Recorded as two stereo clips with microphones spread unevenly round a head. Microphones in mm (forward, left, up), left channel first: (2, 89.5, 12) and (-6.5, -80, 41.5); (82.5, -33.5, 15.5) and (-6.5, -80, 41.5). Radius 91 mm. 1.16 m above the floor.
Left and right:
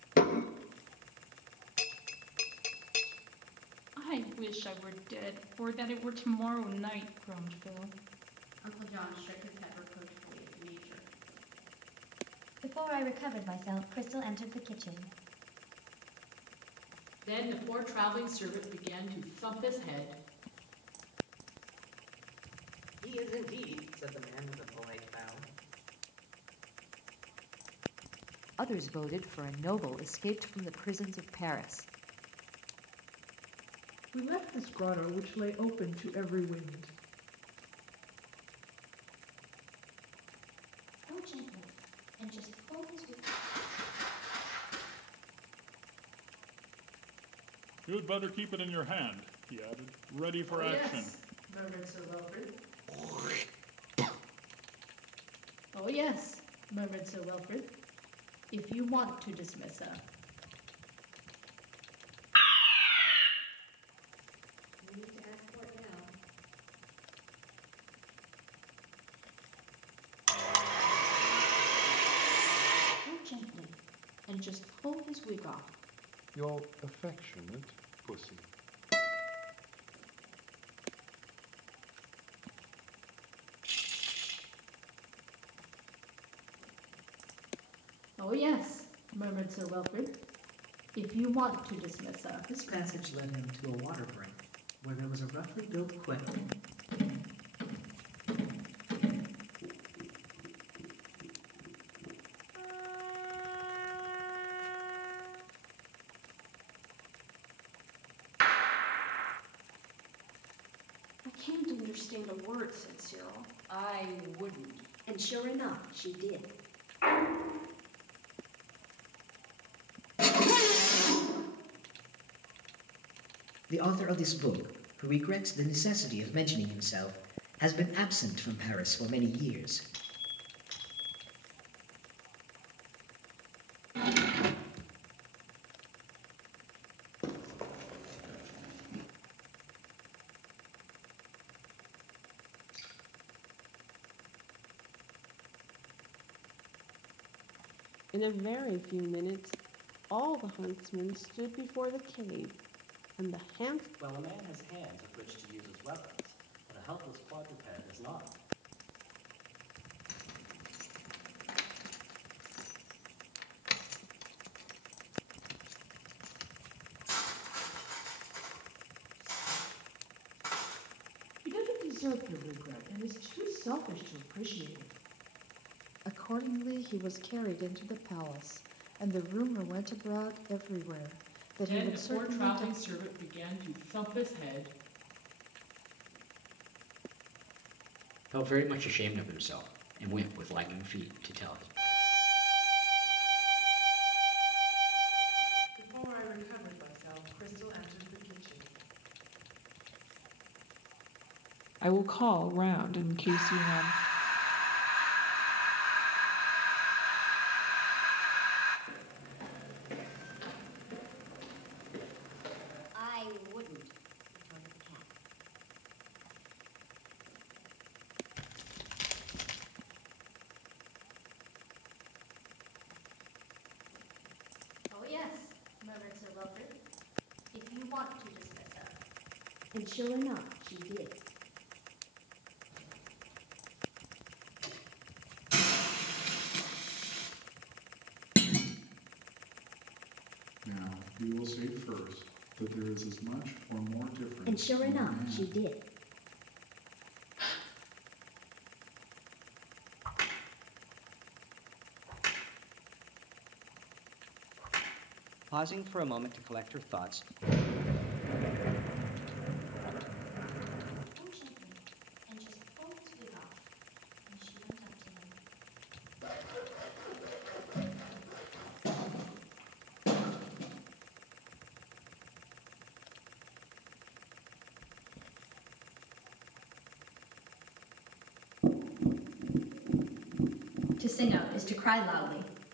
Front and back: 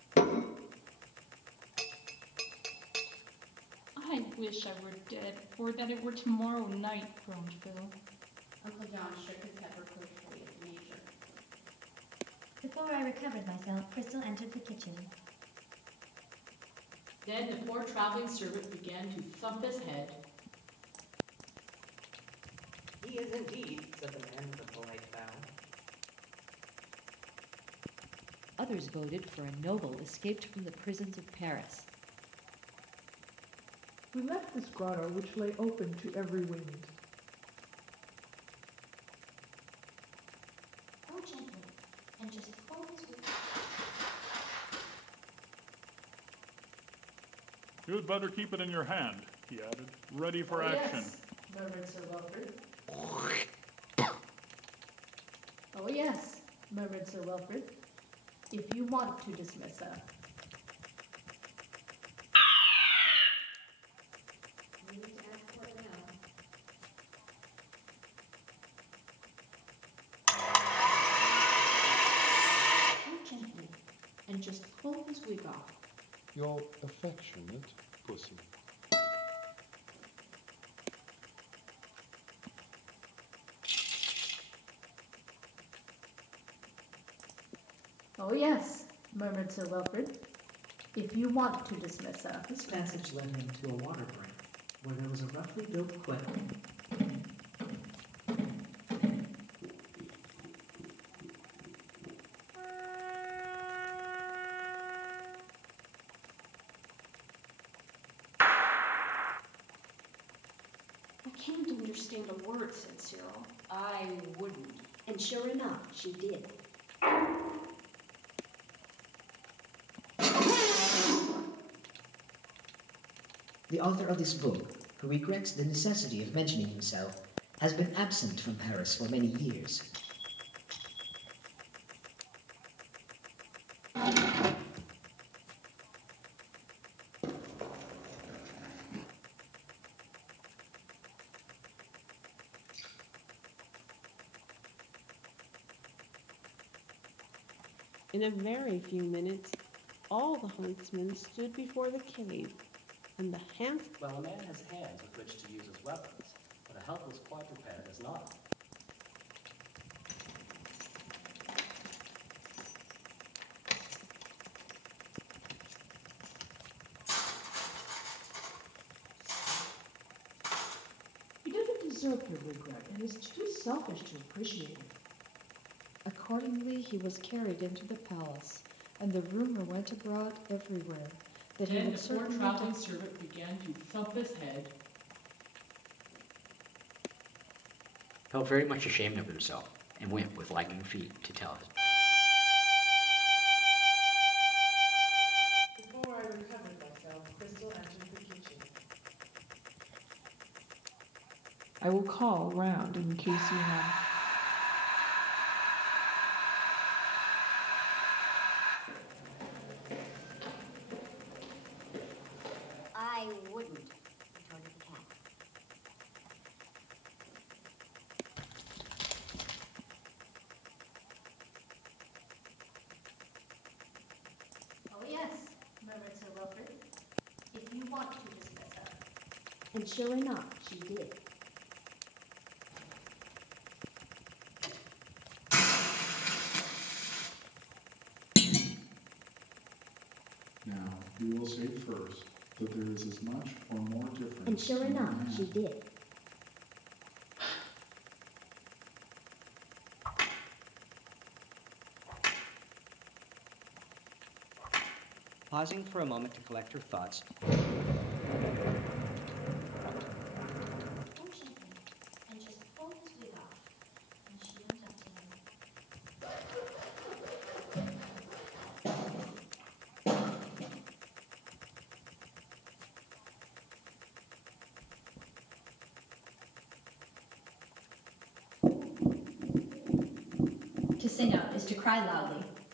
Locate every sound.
0.2 s dishes clattering: 40° left, 0.8 m
1.8 s a bell: 110° left, 0.6 m
4.0 s a woman speaking: straight ahead, 2 m
8.6 s a woman speaking: 80° left, 7 m
12.6 s a woman speaking: straight behind, 1.3 m
17.3 s a woman speaking: 50° left, 4.5 m
23.0 s a man speaking: 105° left, 4 m
28.6 s a woman speaking: 160° left, 0.5 m
34.1 s a woman speaking: 110° left, 0.9 m
41.1 s a woman speaking: 25° left, 5.5 m
43.2 s a whoosh: 50° left, 7.5 m
47.9 s a man speaking: 75° right, 0.6 m
50.5 s a woman speaking: 65° left, 8 m
52.9 s throat clearing: 40° right, 0.6 m
55.7 s a woman speaking: 140° left, 1.6 m
62.4 s a fire alarm: 20° left, 2.5 m
64.8 s a woman speaking: 45° left, 4 m
70.3 s a blender: 45° right, 2.5 m
73.0 s a woman speaking: 150° left, 1.3 m
76.3 s a man speaking: 5° left, 0.8 m
78.9 s a guitar: 10° left, 0.7 m
83.6 s keys jangling: 20° right, 2 m
88.2 s a woman speaking: 30° right, 1.3 m
92.5 s a man speaking: 70° left, 3 m
96.3 s a rattle: 105° left, 2.5 m
99.6 s tapping: 145° left, 3 m
102.5 s a trumpet: 80° left, 5.5 m
108.4 s a gunshot: 75° right, 0.5 m
111.2 s a woman speaking: 20° left, 3 m
113.7 s a woman speaking: 5° left, 5.5 m
115.1 s a woman speaking: 50° left, 2.5 m
117.0 s a clunk: 55° left, 2.5 m
120.2 s a scream: 115° left, 2.5 m
123.7 s a man speaking: 65° left, 1.6 m
129.9 s a squeak: 60° left, 5 m
133.9 s a drawer: 110° right, 0.7 m
137.2 s running footsteps: 155° left, 1.8 m; by 139.1 s 85° right, 1.5 m
142.7 s dripping: 45° left, 6 m
148.1 s a woman speaking: 25° left, 0.6 m
154.0 s a man speaking: 15° right, 4 m
160.1 s keys jangling: 50° left, 0.5 m
167.1 s cutlery clinking: 10° left, 5 m
171.4 s a woman speaking: 10° right, 2.0 m
176.1 s a woman speaking: 20° left, 1.1 m
181.7 s a woman speaking: 35° left, 5.5 m
188.3 s a man speaking: 45° right, 1.6 m
191.8 s a violin: 30° right, 0.5 m
195.8 s a woman speaking: 85° left, 6.5 m
201.8 s a woman speaking: 145° left, 0.7 m
203.3 s breathing: 90° left, 1.6 m
208.9 s footsteps: 25° left, 5.5 m; by 212.8 s 55° left, 10 m
212.9 s a woman speaking: 35° right, 2.5 m
218.4 s tearing paper: 60° left, 0.6 m
224.9 s a woman speaking: 25° left, 9 m
229.7 s a woman speaking: 20° right, 1.5 m
232.7 s keys jangling: 25° right, 4 m
235.5 s a hiss: 40° right, 5.5 m
238.4 s a clunk: 10° left, 0.6 m
240.6 s a man speaking: 55° left, 5.5 m
244.5 s a woman speaking: 100° left, 0.8 m
247.4 s a gasp: 130° left, 1.8 m
250.1 s a crack: 20° right, 3 m
255.5 s a man speaking: 155° right, 0.7 m
257.4 s a crack: straight ahead, 3.5 m
261.1 s a woman speaking: 70° left, 10 m
266.2 s scissors: 40° left, 8.5 m
268.8 s a thud: 80° left, 4.5 m
274.8 s chewing: 30° left, 1.4 m
278.6 s tapping: 95° right, 0.9 m
281.0 s a woman speaking: 50° left, 6.5 m